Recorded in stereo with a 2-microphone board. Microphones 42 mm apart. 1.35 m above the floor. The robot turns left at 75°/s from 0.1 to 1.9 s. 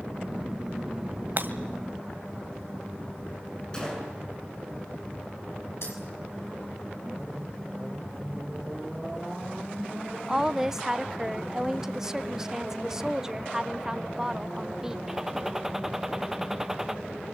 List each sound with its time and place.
1.4 s breaking glass: 50° right (ahead or behind), 1.7 m; by 1.5 s 55° right (ahead or behind), 1.7 m
3.7 s a gunshot: 15° left (ahead or behind), 8 m
5.8 s keys jangling: 70° left (ahead or behind), 6 m
10.3 s a woman speaking: 10° right (ahead or behind), 0.9 m
15.1 s a gunshot: 5° right (ahead or behind), 0.7 m